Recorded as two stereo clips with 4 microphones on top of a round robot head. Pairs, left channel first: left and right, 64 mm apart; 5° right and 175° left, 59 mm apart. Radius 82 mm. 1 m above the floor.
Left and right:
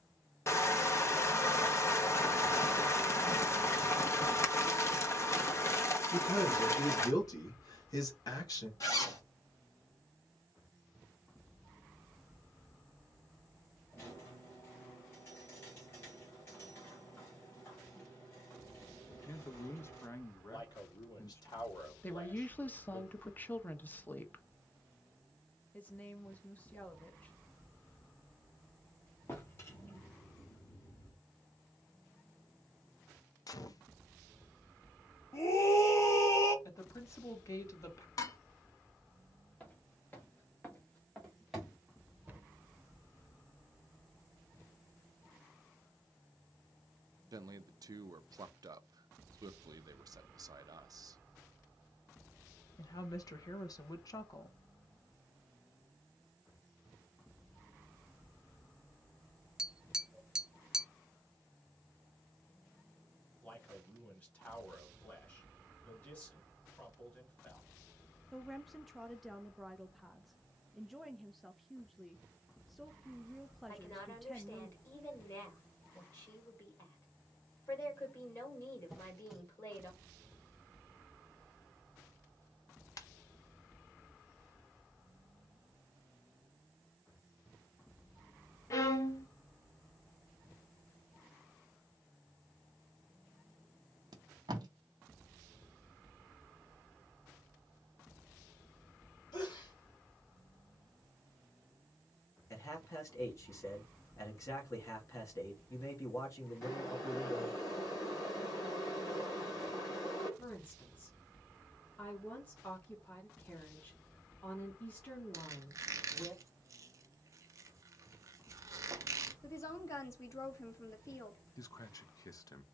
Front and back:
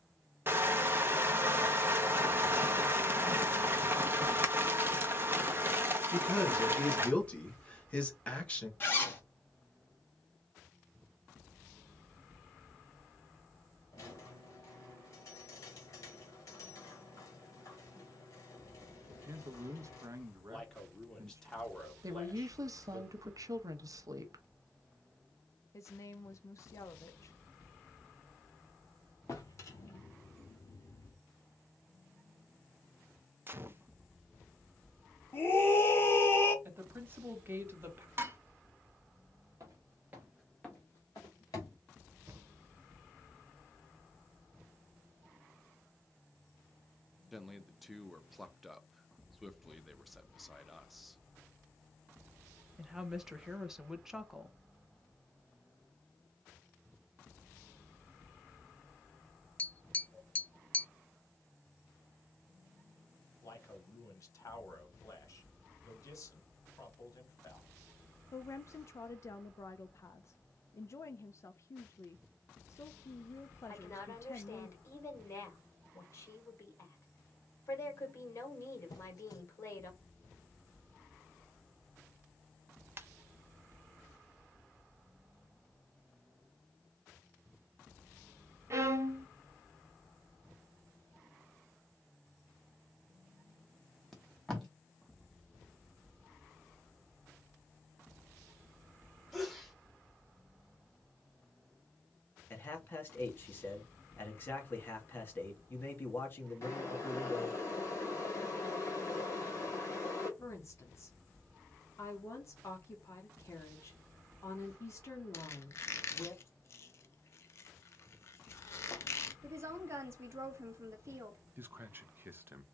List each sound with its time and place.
0.5 s crushing: 130° left, 1.0 m
6.1 s a man speaking: 65° left, 1.6 m
8.8 s a zipper: 50° left, 1.7 m
13.9 s a squeak: 30° left, 1.9 m
19.1 s a man speaking: 140° left, 0.8 m
20.5 s a man speaking: 75° left, 2 m
22.0 s a woman speaking: 155° left, 0.9 m
25.7 s a woman speaking: 25° left, 0.8 m
29.3 s a drawer: 30° left, 1.1 m
33.5 s a gunshot: 120° left, 0.5 m
35.3 s a scream: 45° left, 1.5 m
36.6 s a woman speaking: 125° left, 1.5 m
38.2 s dishes clattering: 125° left, 0.6 m
39.6 s footsteps: 150° left, 1.2 m; by 41.8 s straight ahead, 1.5 m
42.3 s a cupboard door: 150° right, 0.8 m
47.3 s a man speaking: 95° right, 0.5 m
52.8 s a woman speaking: 95° left, 1.0 m
59.6 s tapping: 30° right, 0.5 m
63.4 s a man speaking: 20° left, 1.8 m
68.3 s a woman speaking: straight ahead, 0.6 m
73.7 s a woman speaking: 35° left, 2.5 m
78.9 s a squeak: 5° right, 0.8 m
83.0 s a ringtone: 125° left, 0.8 m
88.7 s a violin: 130° left, 0.6 m
94.1 s tape being pulled: 90° right, 0.7 m
99.3 s a sneeze: 85° left, 1.9 m
102.5 s a man speaking: 50° left, 1.6 m
106.6 s boiling: 35° left, 2.5 m
110.4 s a woman speaking: 25° left, 1.3 m
115.3 s a squeak: 50° right, 0.6 m
119.4 s a woman speaking: 130° left, 1.4 m
121.6 s a man speaking: 120° left, 0.7 m